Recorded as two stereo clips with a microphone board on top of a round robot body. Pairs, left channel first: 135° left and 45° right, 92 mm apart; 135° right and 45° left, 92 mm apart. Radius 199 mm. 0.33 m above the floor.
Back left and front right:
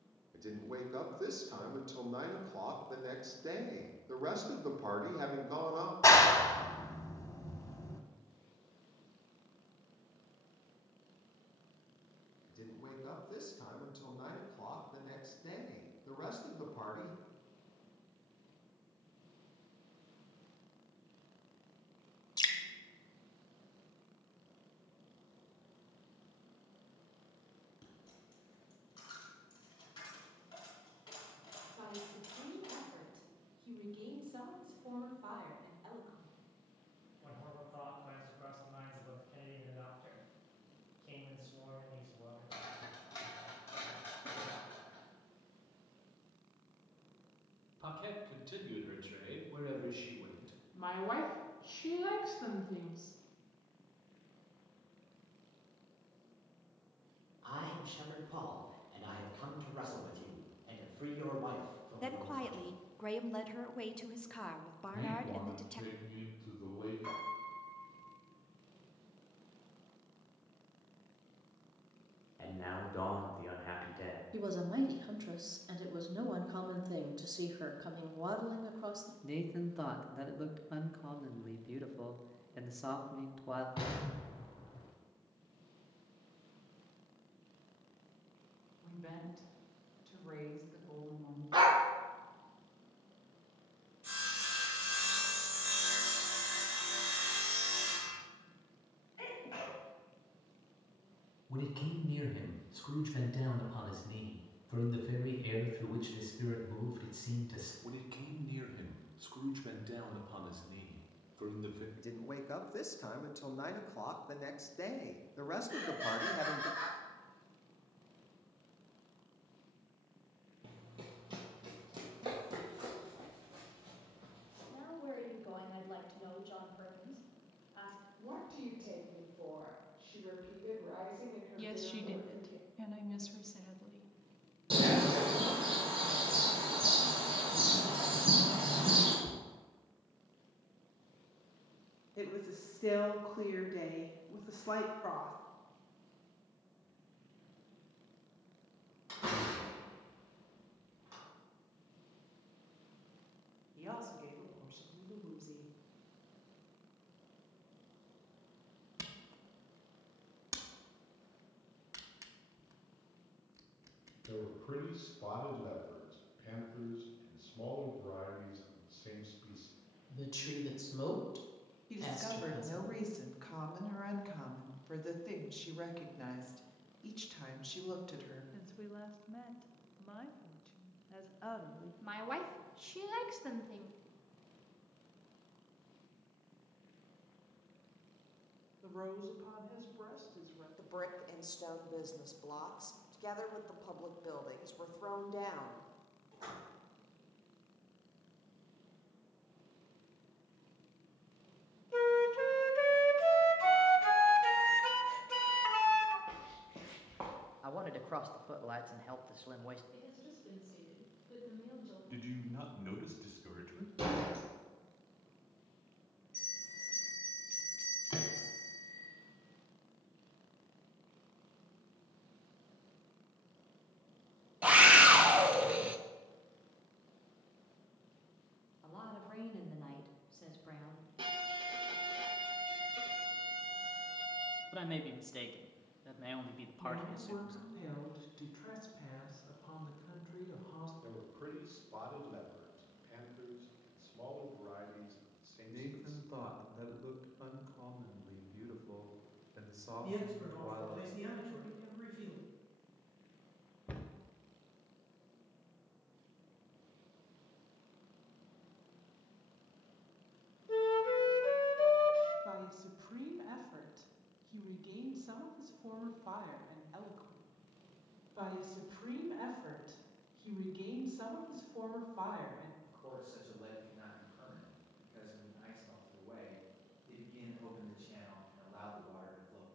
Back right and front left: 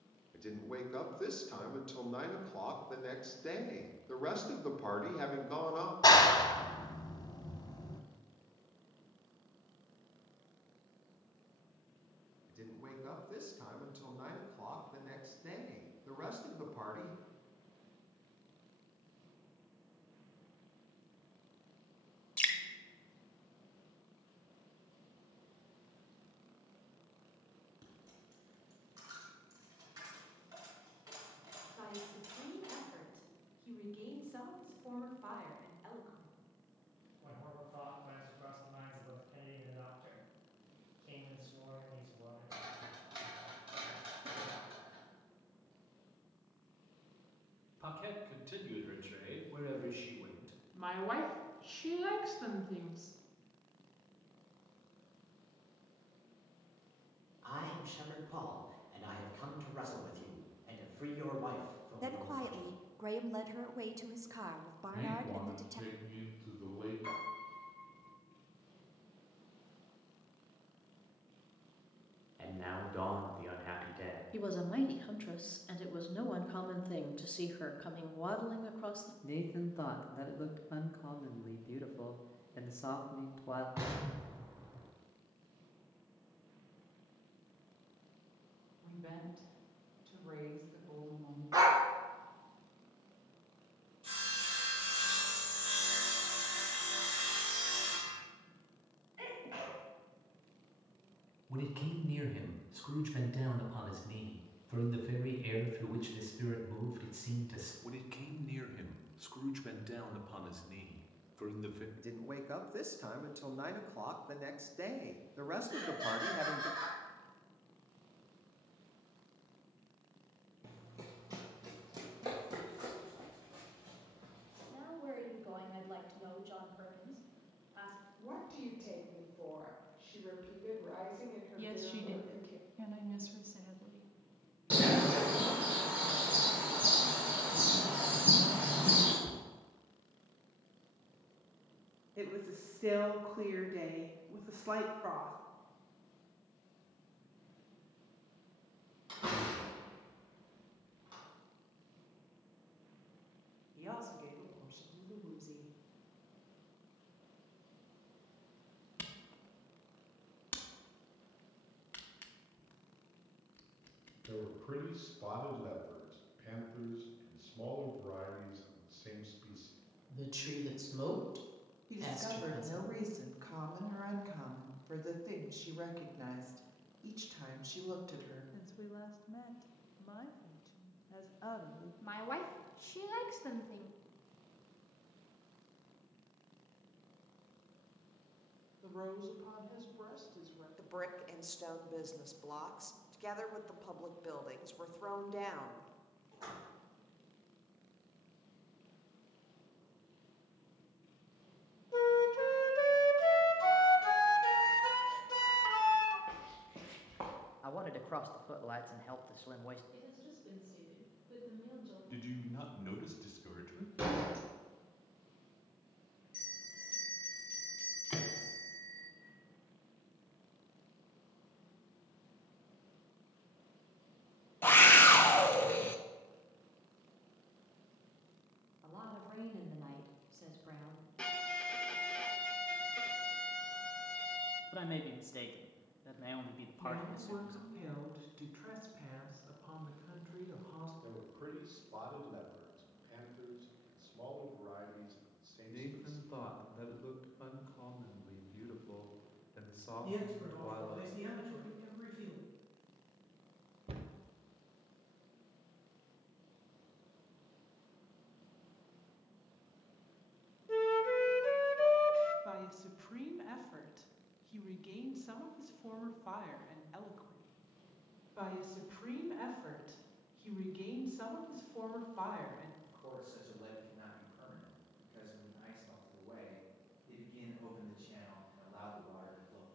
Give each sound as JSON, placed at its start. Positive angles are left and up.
{"t": 0.3, "sound": "a man speaking", "azimuth_deg": -55, "distance_m": 1.5}
{"t": 6.0, "sound": "a clap", "azimuth_deg": -170, "distance_m": 1.0}
{"t": 12.5, "sound": "a man speaking", "azimuth_deg": 115, "distance_m": 1.6}
{"t": 22.4, "sound": "dripping", "azimuth_deg": 155, "distance_m": 1.0}
{"t": 27.8, "sound": "a dropped coin", "azimuth_deg": 90, "distance_m": 2.5}
{"t": 31.8, "sound": "a woman speaking", "azimuth_deg": -25, "distance_m": 2.0}
{"t": 37.2, "sound": "a man speaking", "azimuth_deg": 50, "distance_m": 2.0}
{"t": 42.5, "sound": "footsteps", "azimuth_deg": 100, "distance_m": 1.1}
{"t": 47.8, "sound": "a man speaking", "azimuth_deg": -15, "distance_m": 2.0}
{"t": 50.8, "sound": "a woman speaking", "azimuth_deg": 125, "distance_m": 1.8}
{"t": 57.4, "sound": "a man speaking", "azimuth_deg": -15, "distance_m": 2.5}
{"t": 62.0, "sound": "a woman speaking", "azimuth_deg": 60, "distance_m": 0.9}
{"t": 64.9, "sound": "a man speaking", "azimuth_deg": 110, "distance_m": 2.0}
{"t": 67.0, "sound": "a piano", "azimuth_deg": 25, "distance_m": 4.0}
{"t": 72.4, "sound": "a man speaking", "azimuth_deg": 110, "distance_m": 1.6}
{"t": 74.3, "sound": "a woman speaking", "azimuth_deg": -65, "distance_m": 1.1}
{"t": 79.2, "sound": "a man speaking", "azimuth_deg": -135, "distance_m": 1.0}
{"t": 83.8, "sound": "an explosion", "azimuth_deg": 100, "distance_m": 2.0}
{"t": 88.8, "sound": "a woman speaking", "azimuth_deg": 45, "distance_m": 2.5}
{"t": 91.5, "sound": "a dog barking", "azimuth_deg": -5, "distance_m": 1.2}
{"t": 94.0, "sound": "sawing", "azimuth_deg": 25, "distance_m": 3.5}
{"t": 99.2, "sound": "a sneeze", "azimuth_deg": 90, "distance_m": 2.5}
{"t": 101.5, "sound": "a man speaking", "azimuth_deg": 100, "distance_m": 2.0}
{"t": 107.8, "sound": "a man speaking", "azimuth_deg": -40, "distance_m": 1.4}
{"t": 112.0, "sound": "a man speaking", "azimuth_deg": 95, "distance_m": 1.0}
{"t": 115.7, "sound": "laughter", "azimuth_deg": 20, "distance_m": 2.0}
{"t": 120.6, "sound": "running footsteps", "azimuth_deg": -15, "distance_m": 0.8}
{"t": 124.7, "sound": "a woman speaking", "azimuth_deg": 95, "distance_m": 2.0}
{"t": 128.2, "sound": "a woman speaking", "azimuth_deg": -35, "distance_m": 1.9}
{"t": 131.6, "sound": "a woman speaking", "azimuth_deg": 55, "distance_m": 1.1}
{"t": 134.7, "sound": "a bird", "azimuth_deg": -30, "distance_m": 1.9}
{"t": 139.2, "sound": "a cupboard door", "azimuth_deg": -40, "distance_m": 1.5}
{"t": 142.2, "sound": "a woman speaking", "azimuth_deg": 100, "distance_m": 1.1}
{"t": 149.1, "sound": "a door slam", "azimuth_deg": 15, "distance_m": 3.5}
{"t": 153.8, "sound": "a woman speaking", "azimuth_deg": 5, "distance_m": 1.7}
{"t": 159.0, "sound": "a camera shutter", "azimuth_deg": -80, "distance_m": 1.1}
{"t": 164.3, "sound": "a man speaking", "azimuth_deg": 95, "distance_m": 2.0}
{"t": 170.1, "sound": "a woman speaking", "azimuth_deg": 90, "distance_m": 2.0}
{"t": 171.9, "sound": "a woman speaking", "azimuth_deg": 50, "distance_m": 1.6}
{"t": 178.5, "sound": "a woman speaking", "azimuth_deg": -150, "distance_m": 1.0}
{"t": 182.0, "sound": "a woman speaking", "azimuth_deg": -120, "distance_m": 1.0}
{"t": 188.8, "sound": "a woman speaking", "azimuth_deg": 15, "distance_m": 1.4}
{"t": 190.8, "sound": "a woman speaking", "azimuth_deg": 135, "distance_m": 1.0}
{"t": 196.3, "sound": "a splash", "azimuth_deg": 0, "distance_m": 3.5}
{"t": 201.9, "sound": "a flute", "azimuth_deg": -145, "distance_m": 1.2}
{"t": 206.3, "sound": "footsteps", "azimuth_deg": 5, "distance_m": 3.0}
{"t": 207.6, "sound": "a man speaking", "azimuth_deg": -95, "distance_m": 0.9}
{"t": 209.9, "sound": "a woman speaking", "azimuth_deg": 55, "distance_m": 1.9}
{"t": 212.1, "sound": "a man speaking", "azimuth_deg": -90, "distance_m": 1.7}
{"t": 214.0, "sound": "a door slam", "azimuth_deg": -25, "distance_m": 3.5}
{"t": 216.3, "sound": "a bell", "azimuth_deg": 20, "distance_m": 4.0}
{"t": 218.1, "sound": "a microwave", "azimuth_deg": 130, "distance_m": 1.5}
{"t": 224.6, "sound": "a scream", "azimuth_deg": -100, "distance_m": 0.8}
{"t": 228.8, "sound": "a woman speaking", "azimuth_deg": 65, "distance_m": 1.4}
{"t": 231.2, "sound": "a violin", "azimuth_deg": -55, "distance_m": 0.8}
{"t": 234.7, "sound": "a man speaking", "azimuth_deg": -145, "distance_m": 0.9}
{"t": 236.8, "sound": "a woman speaking", "azimuth_deg": 110, "distance_m": 1.9}
{"t": 241.0, "sound": "a man speaking", "azimuth_deg": 15, "distance_m": 1.9}
{"t": 245.7, "sound": "a man speaking", "azimuth_deg": -75, "distance_m": 1.4}
{"t": 250.0, "sound": "a man speaking", "azimuth_deg": 35, "distance_m": 3.5}
{"t": 253.9, "sound": "a cupboard door", "azimuth_deg": 60, "distance_m": 0.6}
{"t": 260.7, "sound": "a flute", "azimuth_deg": 145, "distance_m": 0.9}
{"t": 262.4, "sound": "a woman speaking", "azimuth_deg": -40, "distance_m": 1.1}
{"t": 268.4, "sound": "a woman speaking", "azimuth_deg": -30, "distance_m": 2.0}
{"t": 272.8, "sound": "a man speaking", "azimuth_deg": 20, "distance_m": 2.0}